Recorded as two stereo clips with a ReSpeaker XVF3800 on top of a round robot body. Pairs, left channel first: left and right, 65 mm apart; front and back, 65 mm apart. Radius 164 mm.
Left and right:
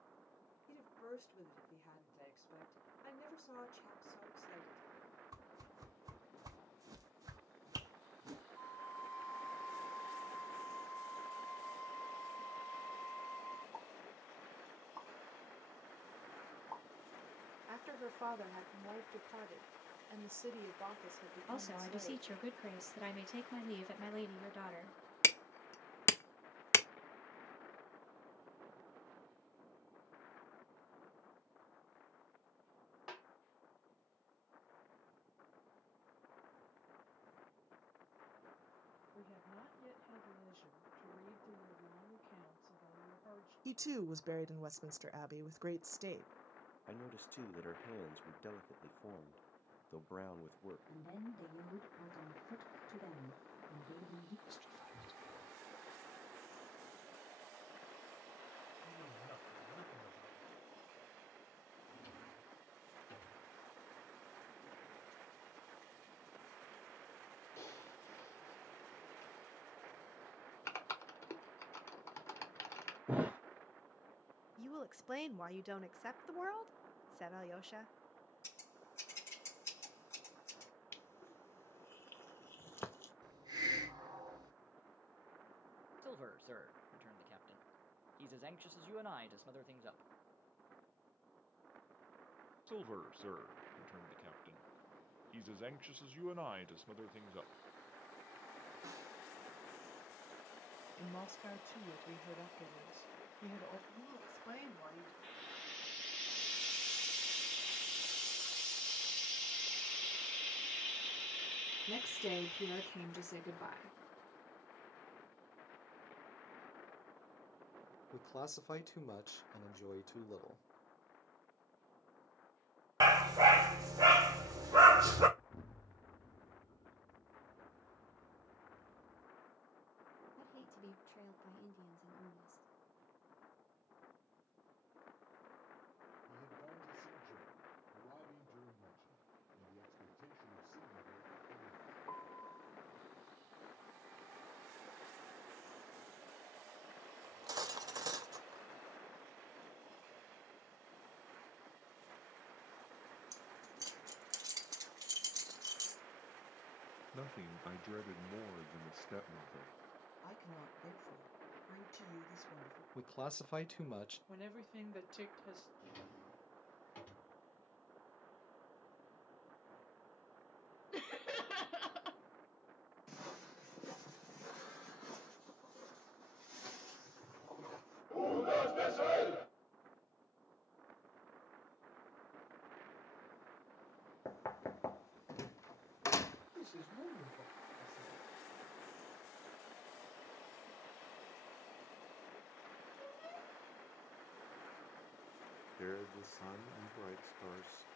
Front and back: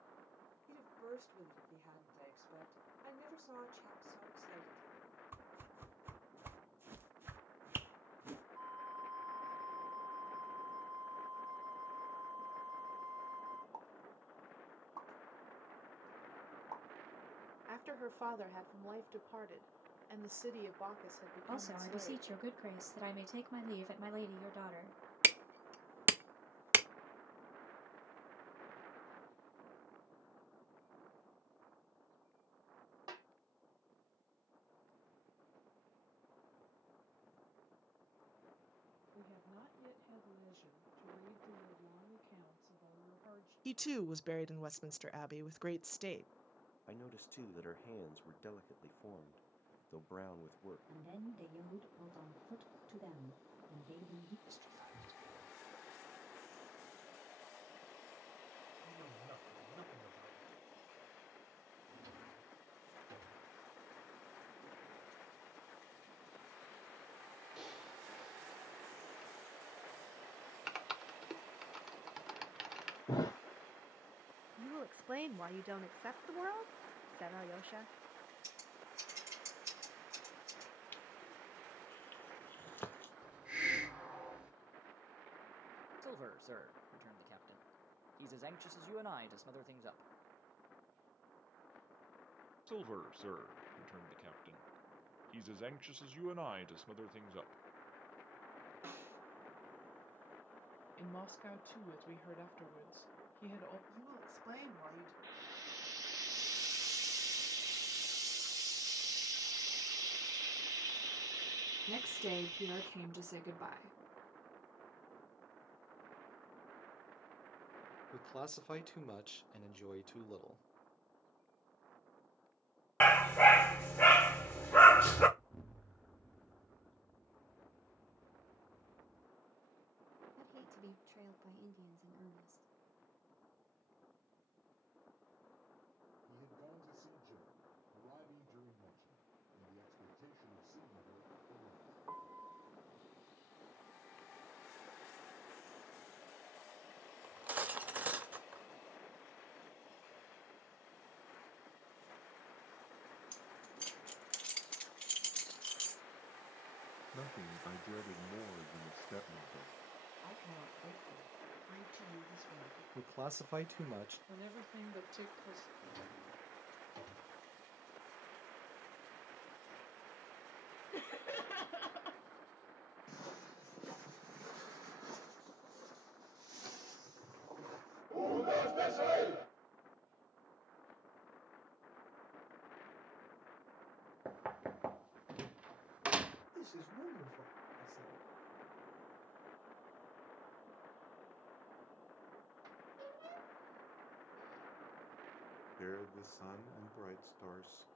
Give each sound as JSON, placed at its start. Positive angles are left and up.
{"t": 0.7, "sound": "a woman speaking", "azimuth_deg": 135, "distance_m": 2.5}
{"t": 5.3, "sound": "a whoosh", "azimuth_deg": -120, "distance_m": 0.6}
{"t": 8.6, "sound": "a flute", "azimuth_deg": 180, "distance_m": 2.5}
{"t": 13.7, "sound": "a pop", "azimuth_deg": -170, "distance_m": 0.7}
{"t": 17.7, "sound": "a woman speaking", "azimuth_deg": -135, "distance_m": 1.3}
{"t": 21.5, "sound": "a woman speaking", "azimuth_deg": 175, "distance_m": 1.6}
{"t": 25.2, "sound": "hammering", "azimuth_deg": 130, "distance_m": 0.5}
{"t": 33.1, "sound": "a snare drum", "azimuth_deg": 180, "distance_m": 1.8}
{"t": 39.1, "sound": "a woman speaking", "azimuth_deg": 160, "distance_m": 2.5}
{"t": 43.6, "sound": "a woman speaking", "azimuth_deg": -85, "distance_m": 0.5}
{"t": 46.9, "sound": "a man speaking", "azimuth_deg": 40, "distance_m": 0.6}
{"t": 50.9, "sound": "a woman speaking", "azimuth_deg": 115, "distance_m": 1.6}
{"t": 54.5, "sound": "whispering", "azimuth_deg": 180, "distance_m": 1.9}
{"t": 58.8, "sound": "a man speaking", "azimuth_deg": 140, "distance_m": 2.5}
{"t": 61.9, "sound": "a drawer", "azimuth_deg": 140, "distance_m": 3.5}
{"t": 67.6, "sound": "typing on a keyboard", "azimuth_deg": 100, "distance_m": 1.3}
{"t": 73.1, "sound": "a thud", "azimuth_deg": -20, "distance_m": 0.6}
{"t": 74.6, "sound": "a woman speaking", "azimuth_deg": -170, "distance_m": 0.6}
{"t": 78.4, "sound": "scissors", "azimuth_deg": 140, "distance_m": 3.0}
{"t": 80.9, "sound": "crushing", "azimuth_deg": 45, "distance_m": 1.0}
{"t": 83.2, "sound": "a hiss", "azimuth_deg": -105, "distance_m": 1.1}
{"t": 86.0, "sound": "a man speaking", "azimuth_deg": -150, "distance_m": 0.7}
{"t": 92.7, "sound": "a man speaking", "azimuth_deg": -130, "distance_m": 0.5}
{"t": 98.8, "sound": "a snare drum", "azimuth_deg": -125, "distance_m": 1.0}
{"t": 101.0, "sound": "a woman speaking", "azimuth_deg": 50, "distance_m": 1.2}
{"t": 103.9, "sound": "a woman speaking", "azimuth_deg": 140, "distance_m": 4.0}
{"t": 105.2, "sound": "frying", "azimuth_deg": 165, "distance_m": 2.0}
{"t": 111.9, "sound": "a woman speaking", "azimuth_deg": 135, "distance_m": 3.0}
{"t": 118.1, "sound": "a man speaking", "azimuth_deg": 75, "distance_m": 0.9}
{"t": 123.0, "sound": "a dog barking", "azimuth_deg": -65, "distance_m": 1.3}
{"t": 125.4, "sound": "an explosion", "azimuth_deg": 90, "distance_m": 0.7}
{"t": 130.4, "sound": "a woman speaking", "azimuth_deg": 140, "distance_m": 1.3}
{"t": 136.3, "sound": "a man speaking", "azimuth_deg": 160, "distance_m": 2.5}
{"t": 142.1, "sound": "a piano", "azimuth_deg": 120, "distance_m": 0.7}
{"t": 147.2, "sound": "cutlery clinking", "azimuth_deg": -115, "distance_m": 0.6}
{"t": 153.3, "sound": "keys jangling", "azimuth_deg": -75, "distance_m": 1.1}
{"t": 157.1, "sound": "a man speaking", "azimuth_deg": -15, "distance_m": 0.9}
{"t": 160.2, "sound": "a woman speaking", "azimuth_deg": 120, "distance_m": 1.8}
{"t": 162.9, "sound": "a man speaking", "azimuth_deg": 155, "distance_m": 0.7}
{"t": 164.3, "sound": "a woman speaking", "azimuth_deg": -175, "distance_m": 1.6}
{"t": 165.8, "sound": "a drawer", "azimuth_deg": 155, "distance_m": 1.8}
{"t": 170.9, "sound": "laughter", "azimuth_deg": 15, "distance_m": 0.7}
{"t": 173.1, "sound": "footsteps", "azimuth_deg": 0, "distance_m": 0.8}
{"t": 178.1, "sound": "a shout", "azimuth_deg": 175, "distance_m": 2.5}
{"t": 184.2, "sound": "knocking", "azimuth_deg": 115, "distance_m": 0.6}
{"t": 186.5, "sound": "a man speaking", "azimuth_deg": 150, "distance_m": 3.0}
{"t": 192.6, "sound": "a squeak", "azimuth_deg": 165, "distance_m": 3.5}
{"t": 195.8, "sound": "a man speaking", "azimuth_deg": 45, "distance_m": 0.9}